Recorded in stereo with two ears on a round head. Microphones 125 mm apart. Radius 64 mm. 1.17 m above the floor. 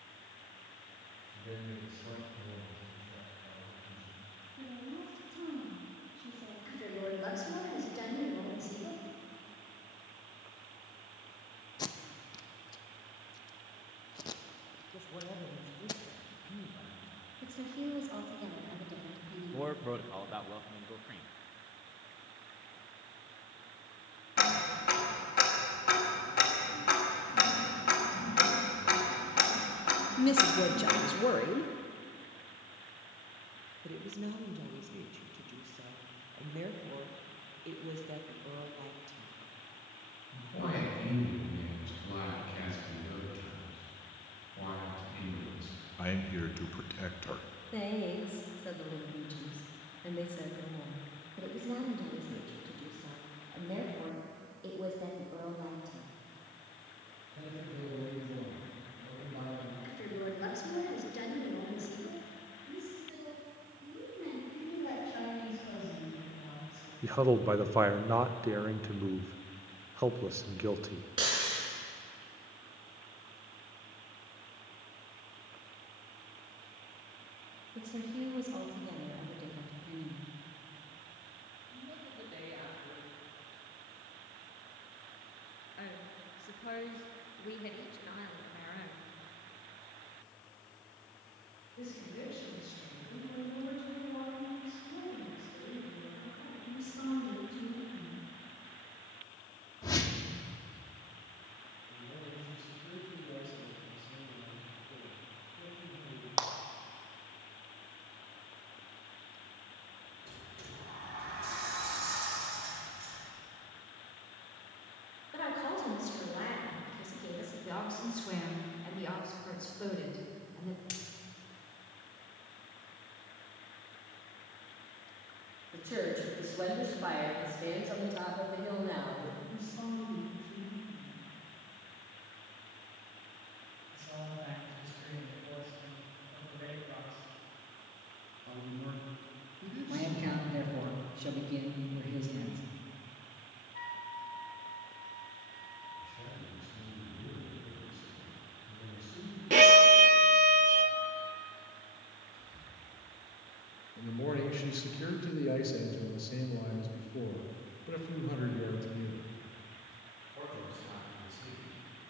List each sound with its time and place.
1.3 s a man speaking: 70° right (ahead or behind), 7.5 m
4.6 s a woman speaking: 50° right (ahead or behind), 2.5 m
6.7 s a woman speaking: 25° left (ahead or behind), 4.5 m
11.8 s tape being pulled: 30° left (ahead or behind), 0.5 m
14.9 s a man speaking: 20° left (ahead or behind), 1.6 m
17.4 s a woman speaking: 40° right (ahead or behind), 2.0 m
19.5 s a man speaking: 10° right (ahead or behind), 0.6 m
24.4 s ticking: 80° left, 1.6 m
30.2 s a woman speaking: 40° left (ahead or behind), 0.7 m
33.8 s a woman speaking: 50° right (ahead or behind), 1.2 m
40.3 s a man speaking: 85° left, 6 m
46.0 s a man speaking: 15° left (ahead or behind), 0.9 m
47.7 s a woman speaking: 10° left (ahead or behind), 1.7 m
51.4 s a woman speaking: 30° right (ahead or behind), 1.6 m
57.4 s a man speaking: 75° right (ahead or behind), 6.5 m
59.8 s a woman speaking: 85° left, 3 m
62.6 s a woman speaking: 75° right (ahead or behind), 5 m
64.5 s a woman speaking: 85° left, 5.5 m
67.0 s a man speaking: 20° right (ahead or behind), 0.6 m
71.2 s breaking glass: 40° right (ahead or behind), 5.5 m
77.8 s a woman speaking: 35° right (ahead or behind), 2 m
81.7 s a woman speaking: 45° right (ahead or behind), 3 m
85.8 s a woman speaking: 65° left (ahead or behind), 1.3 m
91.8 s a woman speaking: 80° left, 5 m
96.6 s a woman speaking: 80° left, 4.5 m
99.8 s a whoosh: 25° left (ahead or behind), 1.1 m
101.8 s a man speaking: 80° left, 5.5 m
106.4 s a clap: 25° right (ahead or behind), 0.7 m
110.2 s a sliding door: 85° right, 2 m
115.3 s a woman speaking: 55° left (ahead or behind), 4 m
117.7 s a woman speaking: 10° left (ahead or behind), 3.5 m
120.9 s a dropped coin: 60° left (ahead or behind), 1.6 m
125.7 s a woman speaking: 20° right (ahead or behind), 2.5 m
129.4 s a woman speaking: 45° left (ahead or behind), 3 m
133.9 s a man speaking: 60° right (ahead or behind), 6 m
138.5 s a man speaking: 85° right, 2.5 m
139.9 s a man speaking: 60° right (ahead or behind), 2 m
143.7 s a flute: 70° left (ahead or behind), 2.5 m
146.0 s a man speaking: 75° left (ahead or behind), 7 m
149.5 s a violin: 55° right (ahead or behind), 0.8 m
152.3 s whispering: 45° right (ahead or behind), 1.9 m
154.0 s a man speaking: 75° left (ahead or behind), 1.7 m
160.3 s a man speaking: 55° right (ahead or behind), 5 m